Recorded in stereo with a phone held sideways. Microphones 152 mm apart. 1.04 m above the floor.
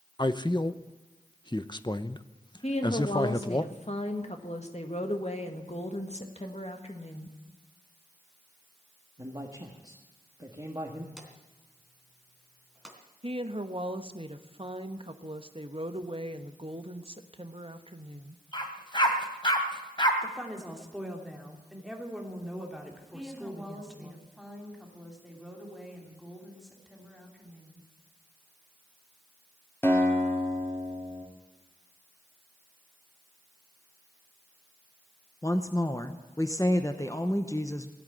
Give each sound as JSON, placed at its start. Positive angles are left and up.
{"t": 0.2, "sound": "a man speaking", "side_deg": 30, "distance_m": 0.7}
{"t": 2.6, "sound": "a woman speaking", "side_deg": 45, "distance_m": 1.8}
{"t": 9.2, "sound": "a man speaking", "side_deg": -25, "distance_m": 1.5}
{"t": 11.2, "sound": "a drawer", "side_deg": -5, "distance_m": 3.0}
{"t": 13.2, "sound": "a woman speaking", "side_deg": -40, "distance_m": 1.0}
{"t": 18.5, "sound": "a dog barking", "side_deg": 30, "distance_m": 1.8}
{"t": 20.2, "sound": "a woman speaking", "side_deg": 0, "distance_m": 3.0}
{"t": 23.1, "sound": "a woman speaking", "side_deg": -5, "distance_m": 3.0}
{"t": 29.8, "sound": "a guitar", "side_deg": 15, "distance_m": 3.5}
{"t": 35.4, "sound": "a woman speaking", "side_deg": 20, "distance_m": 0.8}